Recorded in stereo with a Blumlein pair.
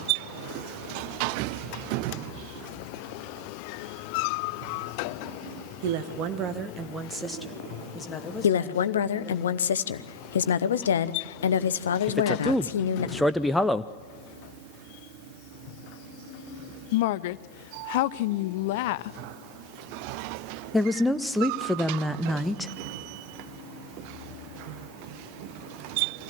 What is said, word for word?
He left one brother and one sister. His mother was He dead. left one brother and one sister. His mother was dead, and of his father's whereabouts he knew nothing. It's sure to be hollow. Margaret, how can you laugh? There was no sleep for them that night.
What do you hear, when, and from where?
5.8 s a woman speaking: 50° right, 1.5 m; by 9.4 s 20° left, 3.5 m
8.4 s a woman speaking: 65° left, 0.8 m
12.1 s a man speaking: 5° left, 0.5 m
16.9 s a woman speaking: 50° left, 0.5 m
20.7 s a woman speaking: straight ahead, 0.9 m